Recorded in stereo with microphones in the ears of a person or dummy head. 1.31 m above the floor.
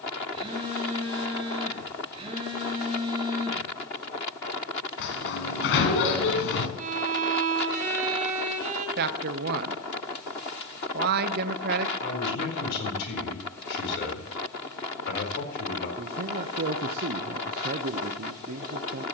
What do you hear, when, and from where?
0.3 s a phone buzzing: 25° right (ahead or behind), 4 m
5.0 s a sliding door: 65° left (ahead or behind), 2.5 m
6.8 s a violin: 40° right (ahead or behind), 2 m
9.0 s a man speaking: 50° right (ahead or behind), 0.8 m
12.0 s a man speaking: 70° left (ahead or behind), 4 m
16.0 s a man speaking: 50° right (ahead or behind), 0.8 m